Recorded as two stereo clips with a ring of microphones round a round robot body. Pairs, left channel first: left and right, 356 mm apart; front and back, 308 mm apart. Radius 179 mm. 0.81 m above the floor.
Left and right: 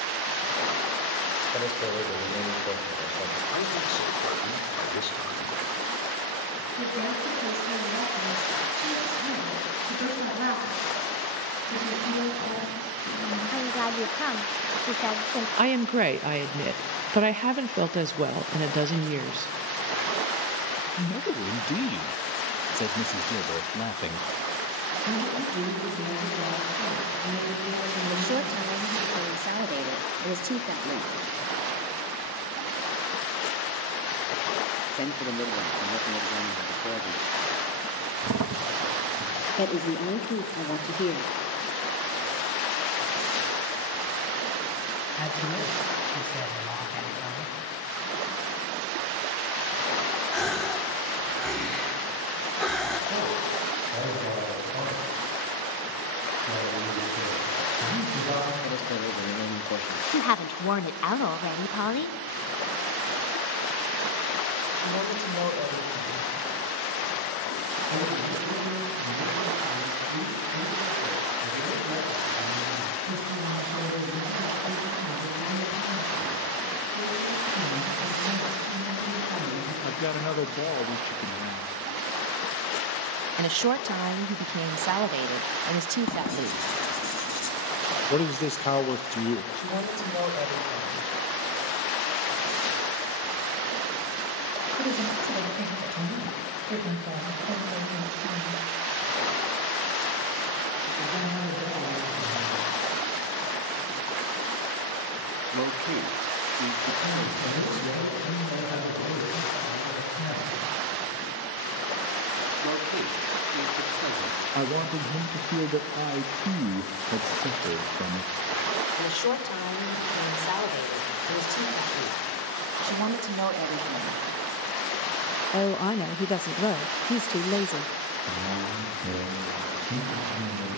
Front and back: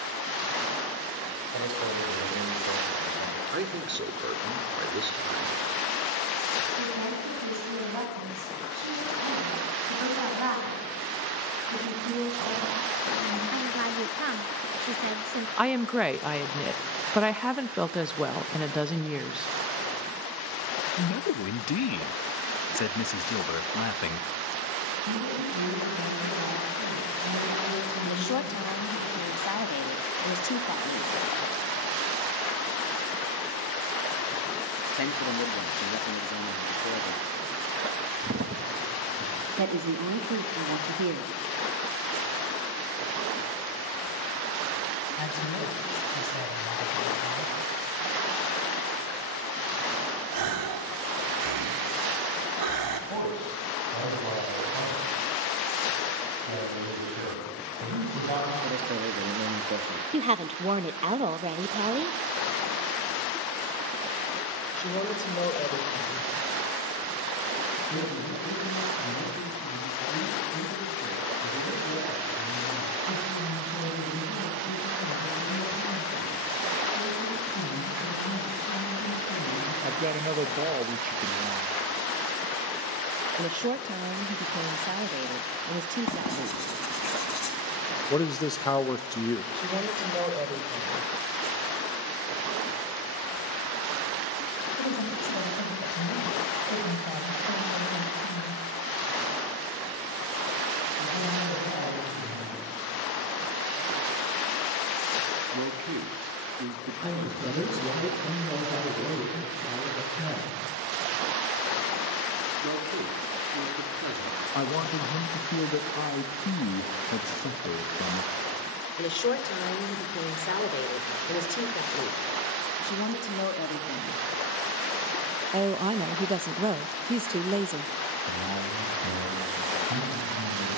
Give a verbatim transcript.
Can I start with the remaining questions or something? I think so, Burton, by this time. The identification and reference to to break out laughs. Did you feel okay? I'm glad you can, she said. Since I am great, I admit, but I haven't felt as well in a dozen years. No, indeed, said Missus Gilbert, laughing. In a short time, he was validated. It was teeth that week. Same for the midwife. The medical examiner had declared it. That is the only truth I want to hear. That's right, he said in another category. Of course, that is why I was coming. Japanese said, have you forgotten? Let us go over the remaining portions. You haven't worn it out already, Polly? She wanted to know everything. Over the weekend, we made it to find this cute, beautiful shirt, the very girl that was in your mouth. This one sort of looked like paper towels in a pencil. Also pink and had something funny. I've got another ball which you can have. In a short time, he became salivated, and his teeth got weak. What is this towel worth to you? She wanted to know everything. It is impossible for her to know, Burton thought for a long time. I've got another ball which you can have. Well, Kate, is the I was better, slight, and know how to row as far as I can. Well, Kate, is the present. I wanted him to feel that I, too, had suffered from it. In a short time, he became salivated, and his teeth got weak. She wanted to know everything. Oh, I know, he doesn't row. He's too lazy. Long hair, pinky fingernails.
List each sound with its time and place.
1.5 s a man speaking: 170° left, 4 m
3.5 s a man speaking: 125° left, 2.5 m
6.8 s a woman speaking: 155° right, 7.5 m
11.7 s a woman speaking: 155° left, 9 m
13.5 s a woman speaking: 175° left, 1.0 m
15.6 s a woman speaking: 100° right, 0.6 m
21.0 s a man speaking: 20° left, 0.6 m
25.1 s a woman speaking: 165° right, 7.5 m
28.1 s a woman speaking: 25° right, 1.8 m
34.9 s a man speaking: 15° left, 1.0 m
38.2 s a crack: 125° right, 1.1 m
39.6 s a woman speaking: 155° left, 1.3 m
45.2 s a man speaking: 5° left, 5.5 m
50.3 s a gasp: straight behind, 2.5 m
53.1 s a man speaking: 160° right, 6 m
58.6 s a man speaking: 130° left, 1.3 m
60.1 s a woman speaking: 115° left, 1.2 m
64.8 s a woman speaking: 65° left, 4 m
67.9 s a man speaking: 80° right, 9 m
73.0 s a woman speaking: 60° right, 7.5 m
79.8 s a man speaking: 125° left, 1.1 m
83.4 s a woman speaking: 115° right, 0.6 m
86.1 s writing: 35° left, 5.5 m
88.1 s a man speaking: 55° left, 0.7 m
89.5 s a woman speaking: 105° left, 3 m
94.8 s a woman speaking: 25° right, 4.5 m
101.0 s a man speaking: 170° right, 7.5 m
105.5 s a man speaking: 135° right, 1.1 m
107.0 s a woman speaking: 105° left, 10 m
112.6 s a man speaking: 135° right, 2 m
114.5 s a man speaking: 35° right, 1.2 m
119.0 s a woman speaking: 55° left, 3 m
122.8 s a woman speaking: 55° right, 1.6 m
125.5 s a woman speaking: 140° left, 0.6 m
128.3 s a man speaking: 160° right, 5 m